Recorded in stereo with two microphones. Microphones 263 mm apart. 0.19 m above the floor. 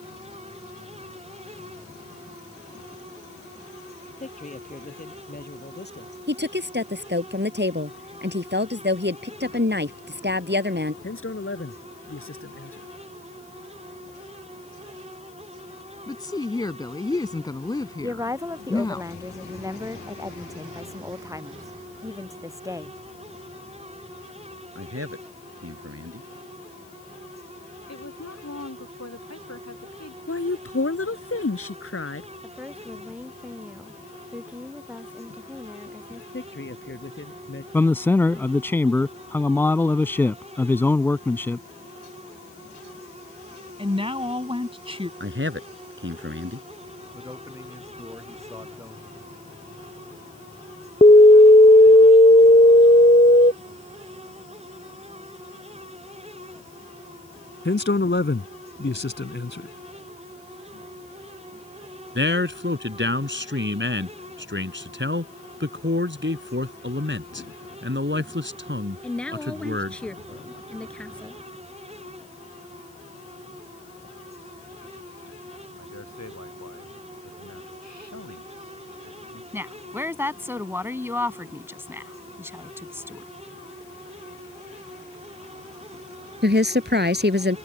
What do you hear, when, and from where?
4.2 s a man speaking: 25° left (ahead or behind); by 6.2 s 40° left (ahead or behind)
6.3 s a woman speaking: 40° right (ahead or behind)
11.0 s a man speaking: 55° left (ahead or behind)
16.1 s a woman speaking: 15° left (ahead or behind)
18.0 s a woman speaking: 10° right (ahead or behind)
24.8 s a man speaking: 60° right (ahead or behind)
27.9 s a woman speaking: 70° left (ahead or behind)
30.3 s a woman speaking: 60° left (ahead or behind)
32.4 s a woman speaking: 5° right (ahead or behind)
36.3 s a man speaking: 45° left (ahead or behind)
37.7 s a man speaking: 10° left (ahead or behind)
43.8 s a woman speaking: 20° right (ahead or behind)
45.2 s a man speaking: 50° right (ahead or behind)
47.1 s a man speaking: 10° right (ahead or behind)
51.0 s an alarm: 25° left (ahead or behind)
57.6 s a man speaking: 45° left (ahead or behind)
62.1 s a man speaking: 45° right (ahead or behind)
69.0 s a woman speaking: 5° left (ahead or behind)
75.8 s a man speaking: 85° left
79.5 s a woman speaking: 10° right (ahead or behind)
86.4 s a woman speaking: 40° right (ahead or behind)